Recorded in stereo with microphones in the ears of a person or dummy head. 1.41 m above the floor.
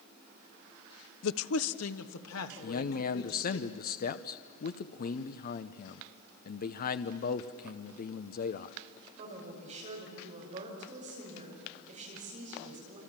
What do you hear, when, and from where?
1.2 s a man speaking: 65° left (ahead or behind), 0.7 m; by 3.6 s 80° left, 4 m
2.6 s a man speaking: 45° left (ahead or behind), 0.7 m
9.2 s a woman speaking: 35° right (ahead or behind), 6 m